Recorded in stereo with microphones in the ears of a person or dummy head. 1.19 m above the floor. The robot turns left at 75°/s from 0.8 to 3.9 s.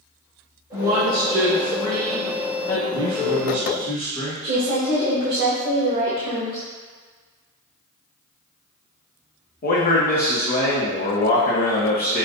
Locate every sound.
0.7 s a woman speaking: 115° right, 1.8 m; by 2.8 s 95° left, 1.8 m
2.9 s a man speaking: 125° right, 1.3 m; by 4.3 s 160° left, 1.3 m
4.4 s a woman speaking: 40° right (ahead or behind), 1.2 m
9.6 s a man speaking: 35° left (ahead or behind), 1.1 m